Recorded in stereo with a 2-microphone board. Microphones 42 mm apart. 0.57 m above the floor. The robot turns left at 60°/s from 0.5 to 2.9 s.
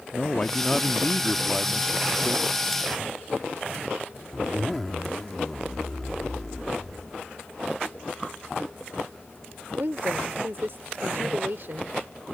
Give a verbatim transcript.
No, I do not indeed, replied Mister What is that? What is this configuration?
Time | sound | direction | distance
0.1 | a man speaking | 25° left (ahead or behind) | ?
4.3 | a zipper | 10° left (ahead or behind) | ?
9.7 | a woman speaking | 65° right (ahead or behind) | ?